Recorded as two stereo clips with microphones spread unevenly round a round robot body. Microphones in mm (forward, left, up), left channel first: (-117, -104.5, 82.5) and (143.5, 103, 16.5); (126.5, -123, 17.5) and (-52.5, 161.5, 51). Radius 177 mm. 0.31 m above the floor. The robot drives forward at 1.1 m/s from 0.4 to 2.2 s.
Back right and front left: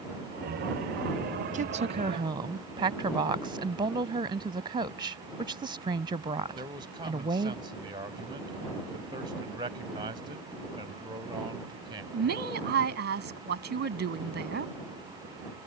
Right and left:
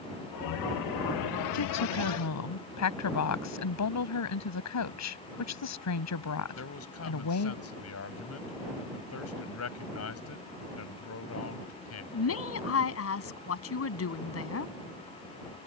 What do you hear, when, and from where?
1.5 s a woman speaking: 25° right; by 7.5 s 30° right
6.5 s a man speaking: 30° right
12.1 s a woman speaking: 15° right